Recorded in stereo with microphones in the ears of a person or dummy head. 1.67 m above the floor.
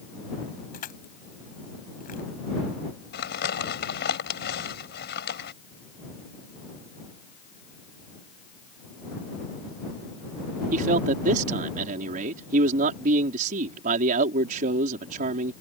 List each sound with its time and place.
0.7 s crushing: 55° left (ahead or behind)
3.1 s crumpling: 65° left (ahead or behind)
10.7 s a man speaking: 55° right (ahead or behind)